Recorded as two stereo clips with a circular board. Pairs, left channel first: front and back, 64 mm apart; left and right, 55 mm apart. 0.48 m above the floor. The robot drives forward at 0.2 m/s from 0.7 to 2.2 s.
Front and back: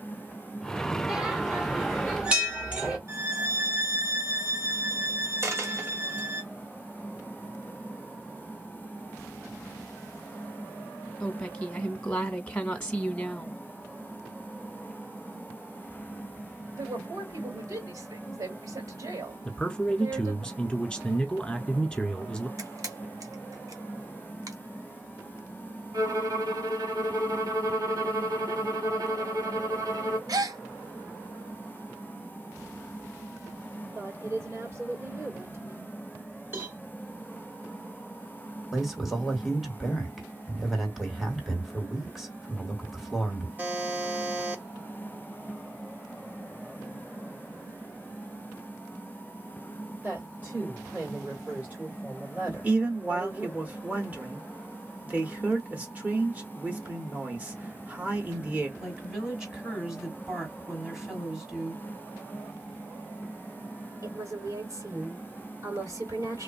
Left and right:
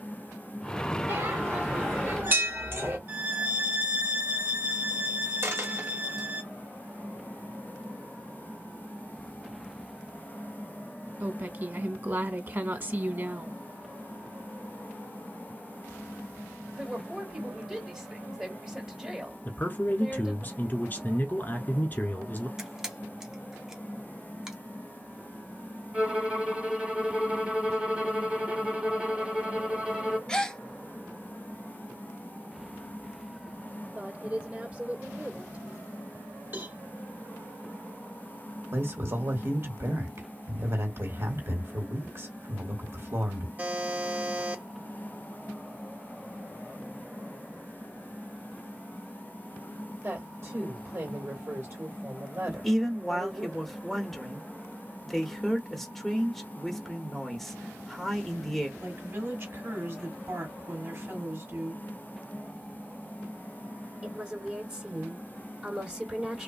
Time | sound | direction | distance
1.1 | a bell | 105° right | 1.3 m
3.1 | a violin | 140° right | 2 m
5.4 | a dropped coin | 130° right | 1.2 m
11.2 | a woman speaking | 70° right | 1.1 m
16.8 | a woman speaking | 165° right | 2 m
19.4 | a man speaking | 70° left | 1.1 m
22.6 | a camera shutter | 170° right | 1.0 m
25.9 | a violin | 165° right | 1.2 m
30.3 | a gasp | 165° left | 0.7 m
34.0 | a woman speaking | 145° right | 2 m
36.5 | a cowbell | 130° right | 1.7 m
38.7 | a man speaking | 90° right | 1.5 m
43.6 | a buzzer | 130° right | 0.7 m
50.0 | a woman speaking | 120° right | 1.7 m
52.5 | a man speaking | 175° left | 1.0 m
58.8 | a woman speaking | 105° right | 1.8 m
64.0 | a woman speaking | 160° right | 2.5 m